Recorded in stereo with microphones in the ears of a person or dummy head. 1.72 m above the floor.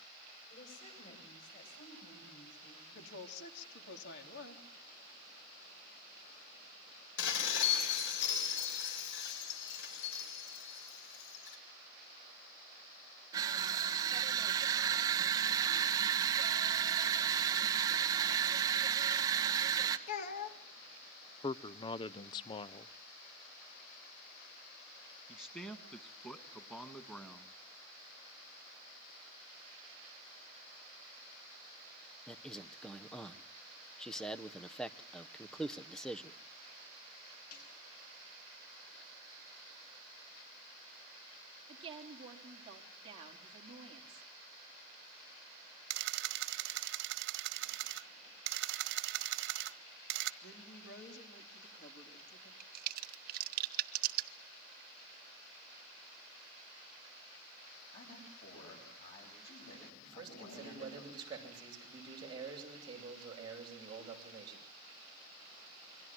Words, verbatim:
It is certain at least that some human beings will... Control six to Procyon one. Parker nodded and smiled. He stamped his foot upon the ground. That isn't going on, she said with an effect of conclusive decision. Again, Wharton gulped down his annoyance. Then he rose and went to the cupboard and took a... I got four, five, two minutes. First considered whether the discrepancies could be due to errors in the tables or errors in the old observation.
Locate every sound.
0.5 s a woman speaking: 60° left (ahead or behind), 8.5 m; by 3.0 s 40° left (ahead or behind), 7 m
2.9 s a woman speaking: 70° left (ahead or behind), 4 m
7.2 s dishes clattering: 75° left (ahead or behind), 5 m
13.3 s crushing: 20° right (ahead or behind), 1.7 m
20.1 s a child speaking: 55° left (ahead or behind), 2 m
21.4 s a man speaking: 30° left (ahead or behind), 0.6 m
25.3 s a man speaking: 10° left (ahead or behind), 1.7 m
32.3 s a man speaking: 5° left (ahead or behind), 0.9 m
37.5 s a snare drum: 60° left (ahead or behind), 9 m
41.7 s a woman speaking: 35° right (ahead or behind), 4 m
45.9 s a camera shutter: 70° right (ahead or behind), 1.4 m
50.4 s a woman speaking: 65° left (ahead or behind), 4 m
52.6 s a crack: 55° right (ahead or behind), 1.5 m
57.9 s a man speaking: 70° left (ahead or behind), 9.5 m
60.0 s a man speaking: 25° right (ahead or behind), 8.5 m